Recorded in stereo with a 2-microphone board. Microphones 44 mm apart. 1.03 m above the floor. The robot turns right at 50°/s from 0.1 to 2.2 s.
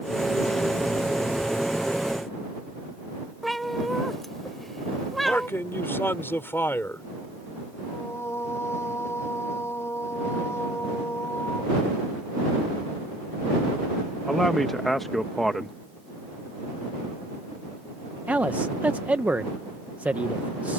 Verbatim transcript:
Hearken, you sons of fire. Allow me to ask your pardon. Alice, that's Edward, said Edith.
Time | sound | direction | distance
3.4 | a cat meowing | 5° left (ahead or behind) | ?
5.2 | a man speaking | 60° left (ahead or behind) | ?
7.9 | singing | 85° left | ?
14.3 | a man speaking | 5° left (ahead or behind) | ?
18.3 | a man speaking | 30° right (ahead or behind) | ?